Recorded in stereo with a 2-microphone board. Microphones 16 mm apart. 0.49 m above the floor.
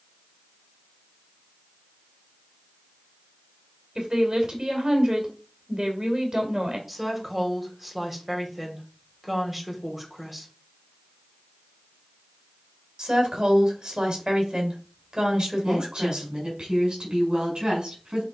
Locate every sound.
4.0 s a woman speaking: 55° right (ahead or behind), 2 m
6.9 s a woman speaking: 5° right (ahead or behind), 2 m
13.0 s a woman speaking: 60° right (ahead or behind), 2.5 m
15.6 s a woman speaking: 60° right (ahead or behind), 4 m